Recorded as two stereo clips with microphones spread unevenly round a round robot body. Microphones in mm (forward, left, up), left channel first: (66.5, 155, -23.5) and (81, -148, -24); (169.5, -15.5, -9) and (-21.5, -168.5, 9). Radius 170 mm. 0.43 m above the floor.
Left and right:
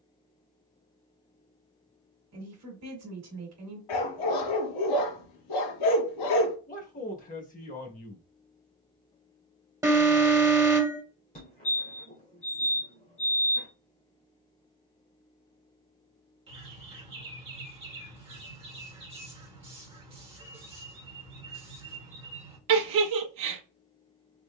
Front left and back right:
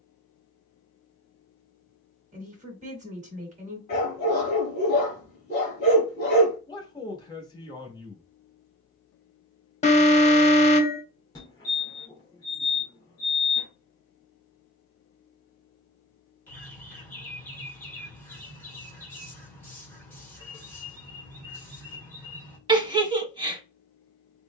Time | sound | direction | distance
2.3 | a woman speaking | 85° right | 2.0 m
3.9 | a dog barking | 100° left | 1.2 m
6.7 | a man speaking | 75° left | 0.9 m
9.8 | an alarm | 10° right | 1.2 m
11.3 | a fire alarm | 85° left | 2 m
16.5 | a bird | 30° right | 1.4 m
22.7 | a giggle | 70° right | 1.0 m